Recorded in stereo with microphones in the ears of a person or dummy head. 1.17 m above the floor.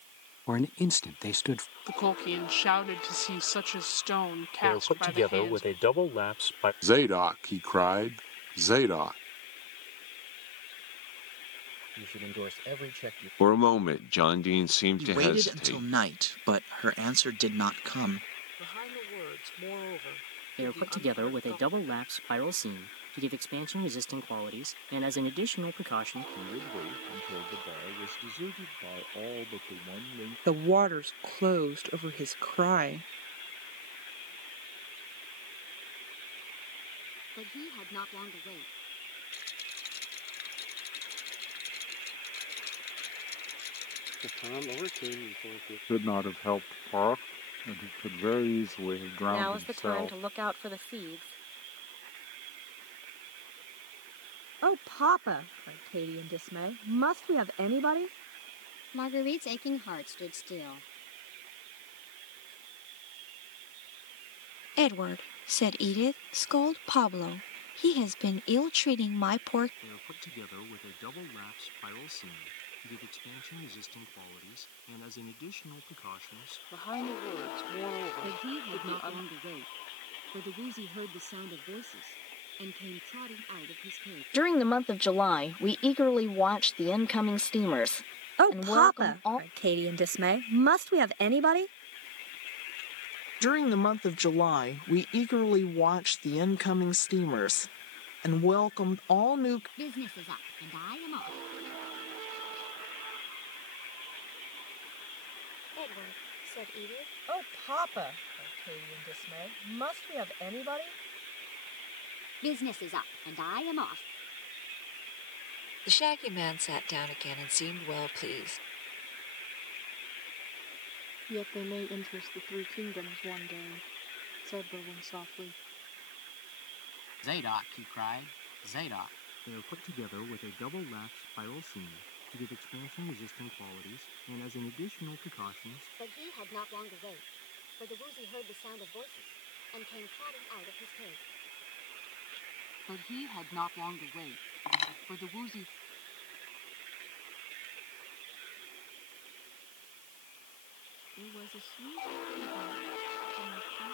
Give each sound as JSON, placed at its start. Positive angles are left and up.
{"t": 0.5, "sound": "a man speaking", "side_deg": 20}
{"t": 1.9, "sound": "a woman speaking", "side_deg": 70}
{"t": 4.6, "sound": "a man speaking", "side_deg": 45}
{"t": 6.8, "sound": "a man speaking", "side_deg": -15}
{"t": 12.0, "sound": "a man speaking", "side_deg": -45}
{"t": 13.4, "sound": "a man speaking", "side_deg": 70}
{"t": 15.0, "sound": "a man speaking", "side_deg": -70}
{"t": 18.6, "sound": "a woman speaking", "side_deg": 75}
{"t": 20.6, "sound": "a man speaking", "side_deg": -60}
{"t": 26.4, "sound": "a man speaking", "side_deg": -35}
{"t": 30.5, "sound": "a woman speaking", "side_deg": -40}
{"t": 37.4, "sound": "a woman speaking", "side_deg": 25}
{"t": 39.3, "sound": "a rattle", "side_deg": 55}
{"t": 44.2, "sound": "a man speaking", "side_deg": 20}
{"t": 45.9, "sound": "a man speaking", "side_deg": 20}
{"t": 49.3, "sound": "a woman speaking", "side_deg": -5}
{"t": 54.6, "sound": "a woman speaking", "side_deg": -70}
{"t": 58.9, "sound": "a woman speaking", "side_deg": 60}
{"t": 64.8, "sound": "a woman speaking", "side_deg": 65}
{"t": 69.8, "sound": "a man speaking", "side_deg": 70}
{"t": 76.7, "sound": "a woman speaking", "side_deg": 25}
{"t": 78.2, "sound": "a woman speaking", "side_deg": -30}
{"t": 84.3, "sound": "a woman speaking", "side_deg": 5}
{"t": 88.4, "sound": "a woman speaking", "side_deg": -55}
{"t": 93.4, "sound": "a woman speaking", "side_deg": 55}
{"t": 99.8, "sound": "a woman speaking", "side_deg": 55}
{"t": 105.8, "sound": "a woman speaking", "side_deg": 40}
{"t": 107.3, "sound": "a woman speaking", "side_deg": -20}
{"t": 112.4, "sound": "a woman speaking", "side_deg": 85}
{"t": 115.9, "sound": "a woman speaking", "side_deg": 45}
{"t": 121.3, "sound": "a woman speaking", "side_deg": 0}
{"t": 127.2, "sound": "a man speaking", "side_deg": 90}
{"t": 129.5, "sound": "a man speaking", "side_deg": 60}
{"t": 136.0, "sound": "a woman speaking", "side_deg": 25}
{"t": 142.9, "sound": "a woman speaking", "side_deg": 10}
{"t": 144.7, "sound": "cutlery clinking", "side_deg": 40}
{"t": 151.2, "sound": "a woman speaking", "side_deg": 25}